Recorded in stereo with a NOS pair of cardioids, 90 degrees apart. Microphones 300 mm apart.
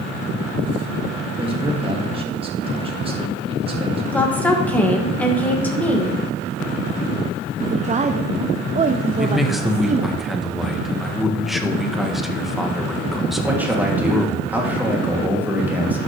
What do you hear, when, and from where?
1.4 s a man speaking: 20° right, 1.8 m
4.1 s a woman speaking: 5° left, 1.9 m
7.6 s a woman speaking: 25° right, 0.5 m
9.2 s a man speaking: straight ahead, 1.5 m
13.4 s a man speaking: 5° right, 2.5 m